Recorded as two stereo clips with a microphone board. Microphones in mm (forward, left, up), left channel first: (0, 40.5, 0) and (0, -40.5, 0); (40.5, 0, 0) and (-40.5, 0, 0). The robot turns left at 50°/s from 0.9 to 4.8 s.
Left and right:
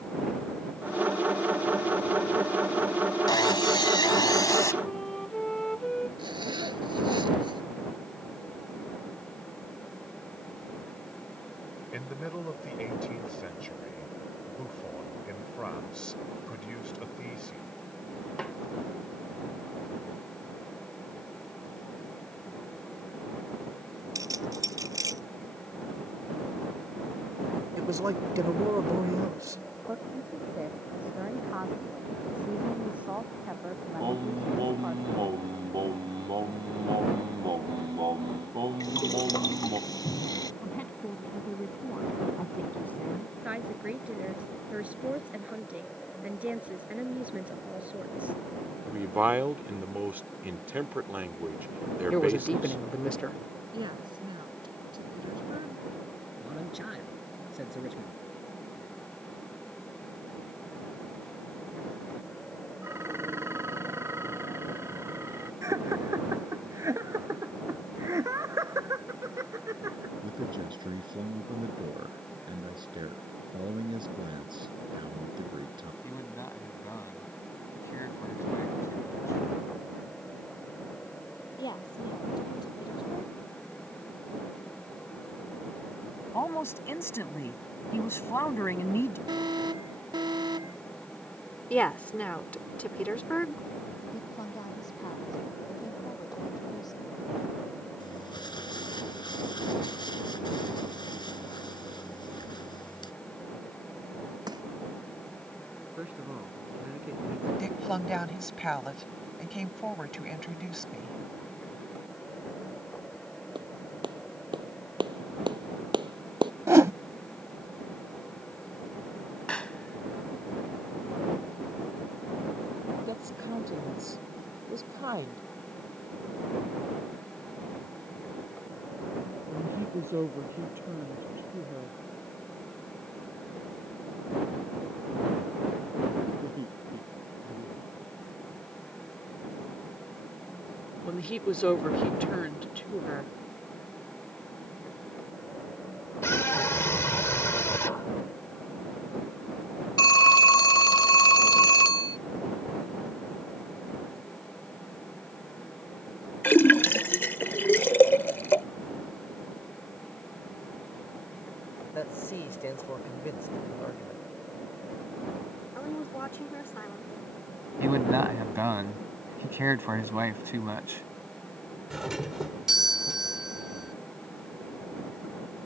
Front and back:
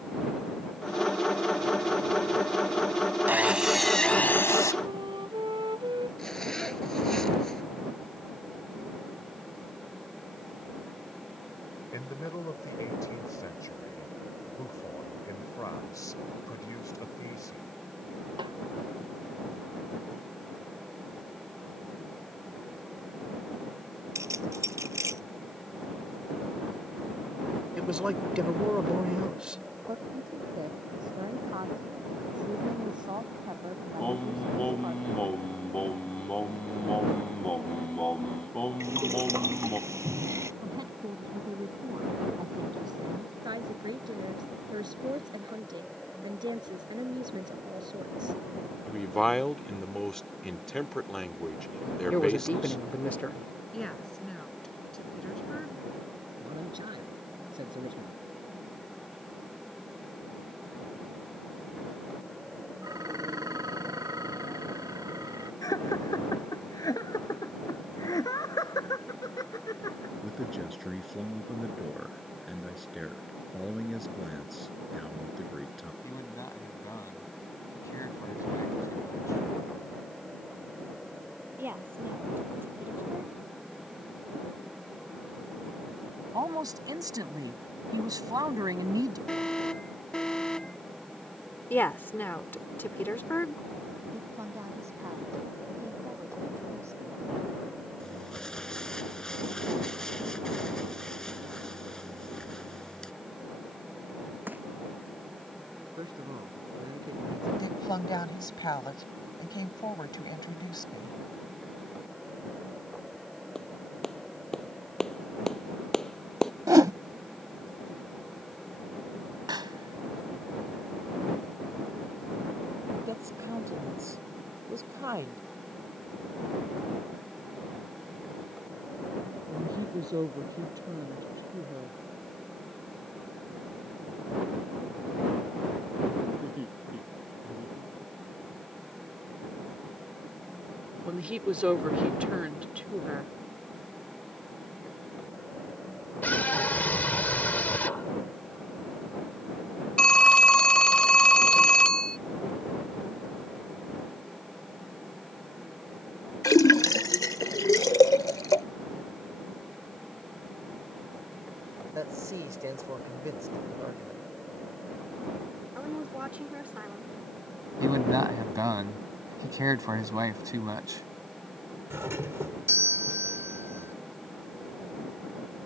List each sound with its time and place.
3.3 s sawing: 115° left; by 4.7 s 40° left
4.8 s a flute: 170° left
6.2 s a zipper: 85° right
11.9 s a man speaking: 15° left
18.4 s a snare drum: 170° left
24.1 s keys jangling: 130° right
27.8 s a man speaking: 110° right
29.9 s a woman speaking: 160° right
34.0 s singing: 75° right
38.8 s boiling: 125° left
40.6 s a woman speaking: 160° left
43.4 s a woman speaking: 160° right
48.9 s a man speaking: 75° right
52.1 s a man speaking: 35° left
53.7 s a woman speaking: 85° right
56.4 s a man speaking: 175° right
62.8 s dishes clattering: 145° right
65.6 s laughter: 40° right
70.2 s a man speaking: 90° right
76.0 s a man speaking: 45° left
81.6 s a woman speaking: 115° left
86.3 s a woman speaking: 145° left
89.3 s an alarm: 80° right
91.7 s a woman speaking: 35° left
94.1 s a woman speaking: 125° left
98.0 s crumpling: 80° left
104.5 s crushing: 115° right
106.0 s a man speaking: 160° right
107.6 s a woman speaking: 5° left
113.5 s a clap: 85° right
116.7 s a whoosh: 140° right
119.5 s a pop: 165° left
123.1 s a woman speaking: 130° right
129.5 s a woman speaking: 145° right
136.4 s laughter: 115° right
141.1 s a woman speaking: 135° left
146.2 s a scream: 55° left
150.0 s a phone ringing: 75° left
156.4 s a splash: 30° left
161.9 s a man speaking: 145° left
165.8 s a woman speaking: 120° left
167.8 s a man speaking: 145° right
171.9 s a doorbell: 170° right